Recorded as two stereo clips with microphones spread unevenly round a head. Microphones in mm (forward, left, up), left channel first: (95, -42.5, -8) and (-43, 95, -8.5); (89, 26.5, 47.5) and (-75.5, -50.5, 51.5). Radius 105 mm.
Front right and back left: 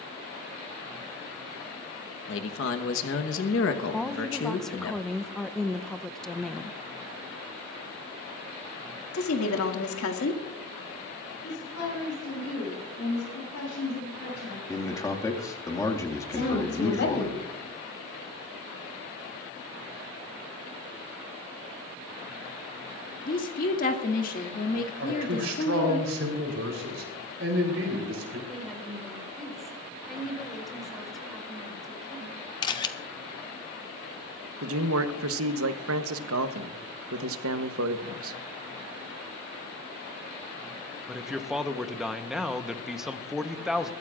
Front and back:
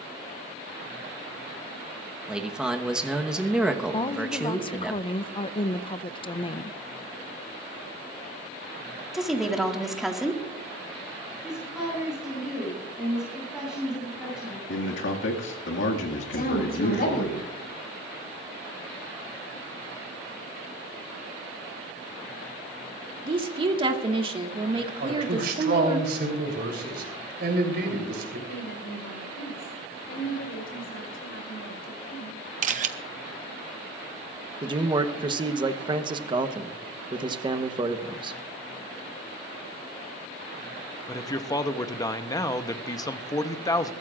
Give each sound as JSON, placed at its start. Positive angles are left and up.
{"t": 2.3, "sound": "a man speaking", "azimuth_deg": -70, "distance_m": 1.1}
{"t": 3.9, "sound": "a woman speaking", "azimuth_deg": 40, "distance_m": 0.6}
{"t": 9.1, "sound": "a woman speaking", "azimuth_deg": -65, "distance_m": 1.9}
{"t": 11.4, "sound": "a woman speaking", "azimuth_deg": -70, "distance_m": 9.0}
{"t": 14.7, "sound": "a man speaking", "azimuth_deg": 30, "distance_m": 2.0}
{"t": 16.3, "sound": "a woman speaking", "azimuth_deg": -10, "distance_m": 5.5}
{"t": 23.2, "sound": "a woman speaking", "azimuth_deg": -95, "distance_m": 1.8}
{"t": 25.0, "sound": "a man speaking", "azimuth_deg": 170, "distance_m": 3.5}
{"t": 28.5, "sound": "a woman speaking", "azimuth_deg": 45, "distance_m": 4.5}
{"t": 32.6, "sound": "a camera shutter", "azimuth_deg": -110, "distance_m": 0.7}
{"t": 34.6, "sound": "a man speaking", "azimuth_deg": 140, "distance_m": 1.0}
{"t": 41.1, "sound": "a man speaking", "azimuth_deg": 50, "distance_m": 0.8}